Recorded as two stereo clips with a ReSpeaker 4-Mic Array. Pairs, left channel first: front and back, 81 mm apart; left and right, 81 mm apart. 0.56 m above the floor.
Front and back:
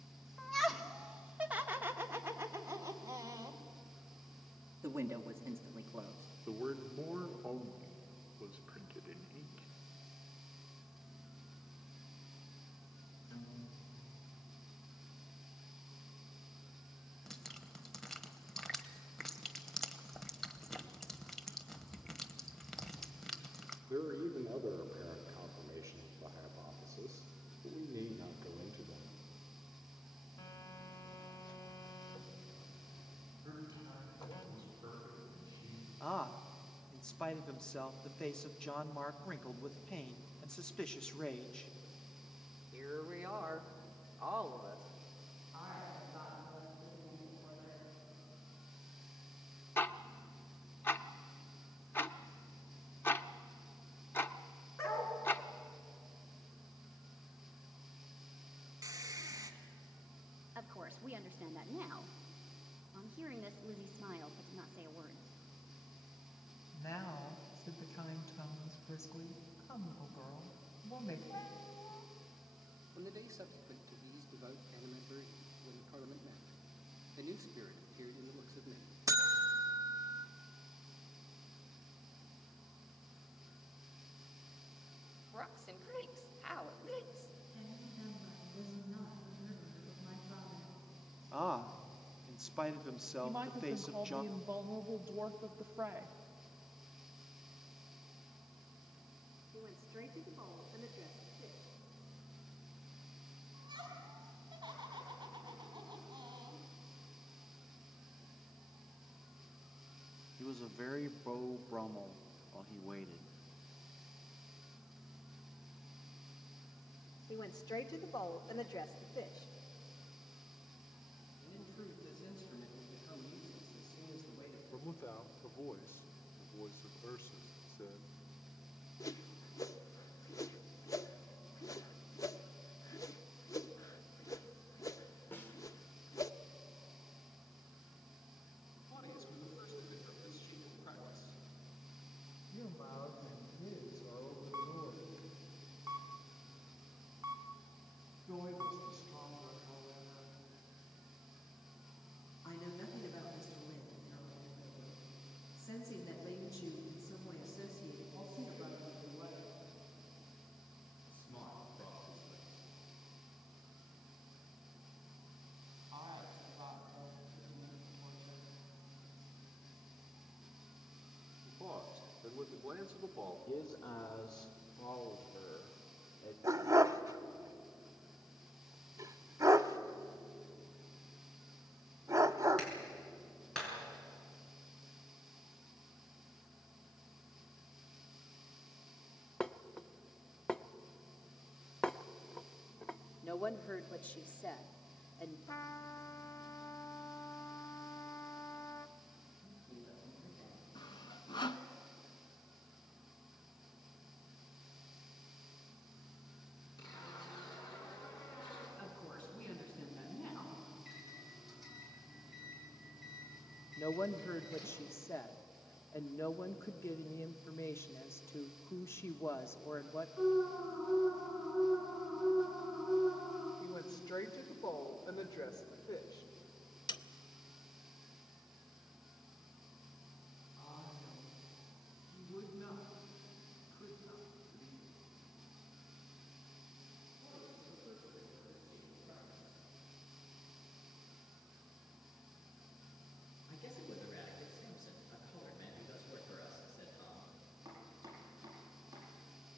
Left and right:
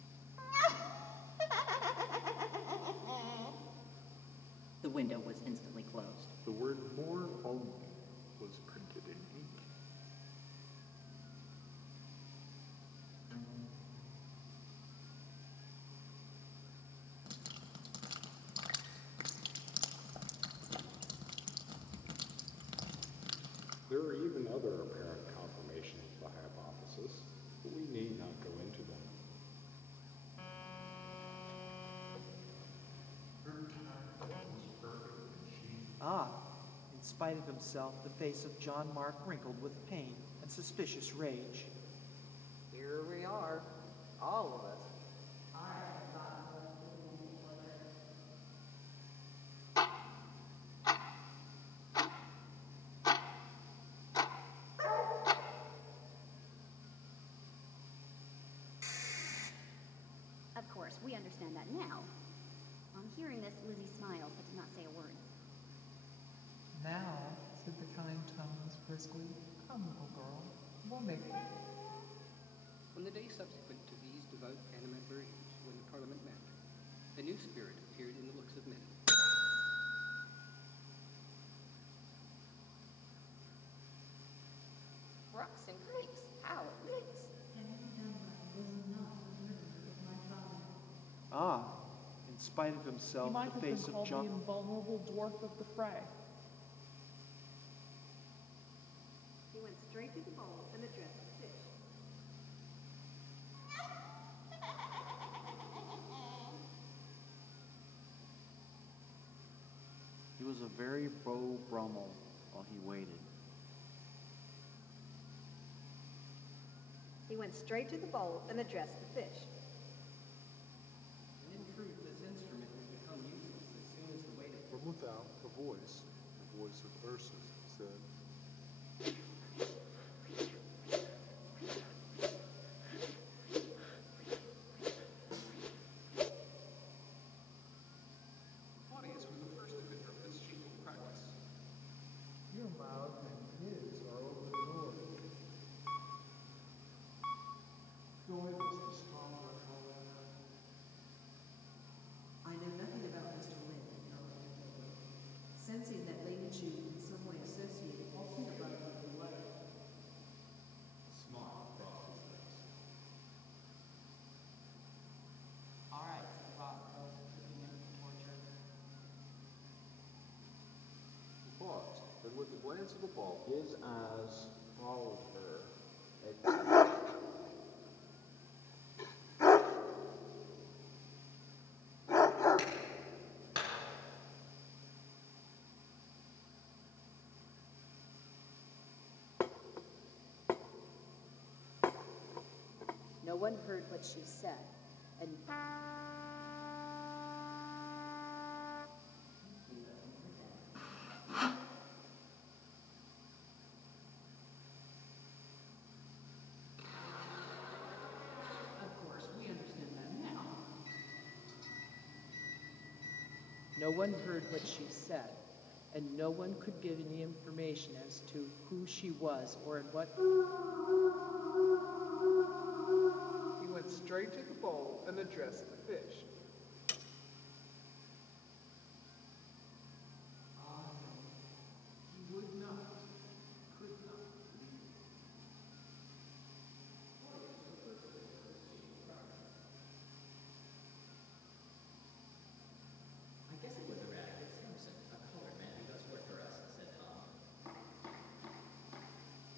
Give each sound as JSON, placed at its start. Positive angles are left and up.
{"t": 0.4, "sound": "laughter", "azimuth_deg": -75, "distance_m": 1.1}
{"t": 4.8, "sound": "a woman speaking", "azimuth_deg": -170, "distance_m": 1.0}
{"t": 6.5, "sound": "a man speaking", "azimuth_deg": -110, "distance_m": 1.1}
{"t": 13.3, "sound": "a guitar", "azimuth_deg": 5, "distance_m": 3.0}
{"t": 17.3, "sound": "dripping", "azimuth_deg": -85, "distance_m": 1.1}
{"t": 23.9, "sound": "a man speaking", "azimuth_deg": -155, "distance_m": 1.7}
{"t": 30.4, "sound": "a phone buzzing", "azimuth_deg": 15, "distance_m": 1.9}
{"t": 33.4, "sound": "a man speaking", "azimuth_deg": -140, "distance_m": 9.5}
{"t": 36.0, "sound": "a man speaking", "azimuth_deg": -75, "distance_m": 0.9}
{"t": 42.7, "sound": "a woman speaking", "azimuth_deg": -110, "distance_m": 1.7}
{"t": 45.5, "sound": "a woman speaking", "azimuth_deg": -105, "distance_m": 5.5}
{"t": 49.8, "sound": "ticking", "azimuth_deg": 60, "distance_m": 0.7}
{"t": 54.8, "sound": "a dog barking", "azimuth_deg": -55, "distance_m": 3.0}
{"t": 58.8, "sound": "a squeak", "azimuth_deg": -140, "distance_m": 1.5}
{"t": 60.5, "sound": "a woman speaking", "azimuth_deg": -130, "distance_m": 1.1}
{"t": 66.7, "sound": "a woman speaking", "azimuth_deg": -50, "distance_m": 3.0}
{"t": 71.3, "sound": "a cat meowing", "azimuth_deg": 35, "distance_m": 2.5}
{"t": 73.0, "sound": "a man speaking", "azimuth_deg": -160, "distance_m": 1.1}
{"t": 79.1, "sound": "a buzzer", "azimuth_deg": -155, "distance_m": 1.3}
{"t": 85.3, "sound": "a woman speaking", "azimuth_deg": 85, "distance_m": 1.1}
{"t": 87.5, "sound": "a woman speaking", "azimuth_deg": -95, "distance_m": 8.0}
{"t": 91.3, "sound": "a man speaking", "azimuth_deg": 105, "distance_m": 0.8}
{"t": 93.2, "sound": "a woman speaking", "azimuth_deg": -140, "distance_m": 0.9}
{"t": 99.5, "sound": "a woman speaking", "azimuth_deg": 150, "distance_m": 1.6}
{"t": 103.5, "sound": "laughter", "azimuth_deg": -160, "distance_m": 4.5}
{"t": 110.4, "sound": "a man speaking", "azimuth_deg": -80, "distance_m": 0.6}
{"t": 117.3, "sound": "a woman speaking", "azimuth_deg": 10, "distance_m": 1.2}
{"t": 121.4, "sound": "a man speaking", "azimuth_deg": -30, "distance_m": 6.0}
{"t": 124.7, "sound": "a man speaking", "azimuth_deg": -55, "distance_m": 1.1}
{"t": 129.0, "sound": "a whoosh", "azimuth_deg": 15, "distance_m": 0.6}
{"t": 135.3, "sound": "a snare drum", "azimuth_deg": -60, "distance_m": 1.9}
{"t": 138.9, "sound": "a man speaking", "azimuth_deg": 20, "distance_m": 4.5}
{"t": 142.5, "sound": "a man speaking", "azimuth_deg": -35, "distance_m": 2.5}
{"t": 144.5, "sound": "a camera shutter", "azimuth_deg": 180, "distance_m": 1.4}
{"t": 148.3, "sound": "a woman speaking", "azimuth_deg": -100, "distance_m": 4.5}
{"t": 152.4, "sound": "a woman speaking", "azimuth_deg": -45, "distance_m": 6.5}
{"t": 158.1, "sound": "a man speaking", "azimuth_deg": -125, "distance_m": 4.5}
{"t": 161.1, "sound": "a man speaking", "azimuth_deg": -70, "distance_m": 6.5}
{"t": 165.9, "sound": "a woman speaking", "azimuth_deg": -160, "distance_m": 4.0}
{"t": 171.4, "sound": "a man speaking", "azimuth_deg": -110, "distance_m": 1.5}
{"t": 173.5, "sound": "a man speaking", "azimuth_deg": 30, "distance_m": 1.4}
{"t": 176.4, "sound": "a dog barking", "azimuth_deg": 135, "distance_m": 0.7}
{"t": 182.6, "sound": "a clap", "azimuth_deg": -85, "distance_m": 6.0}
{"t": 189.4, "sound": "dishes clattering", "azimuth_deg": 70, "distance_m": 0.5}
{"t": 193.2, "sound": "a woman speaking", "azimuth_deg": 60, "distance_m": 0.9}
{"t": 195.5, "sound": "a trumpet", "azimuth_deg": 35, "distance_m": 0.6}
{"t": 199.4, "sound": "a man speaking", "azimuth_deg": -85, "distance_m": 9.0}
{"t": 200.8, "sound": "sawing", "azimuth_deg": -5, "distance_m": 0.9}
{"t": 206.8, "sound": "a zipper", "azimuth_deg": -30, "distance_m": 7.0}
{"t": 208.8, "sound": "a woman speaking", "azimuth_deg": -75, "distance_m": 6.5}
{"t": 210.7, "sound": "a microwave", "azimuth_deg": -95, "distance_m": 7.0}
{"t": 213.8, "sound": "a woman speaking", "azimuth_deg": -25, "distance_m": 0.9}
{"t": 220.2, "sound": "an alarm", "azimuth_deg": -100, "distance_m": 9.5}
{"t": 223.6, "sound": "a woman speaking", "azimuth_deg": -10, "distance_m": 2.0}
{"t": 226.9, "sound": "a snare drum", "azimuth_deg": 25, "distance_m": 0.7}
{"t": 230.6, "sound": "a woman speaking", "azimuth_deg": -50, "distance_m": 7.0}
{"t": 237.2, "sound": "a man speaking", "azimuth_deg": -110, "distance_m": 8.0}
{"t": 243.5, "sound": "a man speaking", "azimuth_deg": -50, "distance_m": 8.0}
{"t": 247.7, "sound": "chopping", "azimuth_deg": -130, "distance_m": 5.0}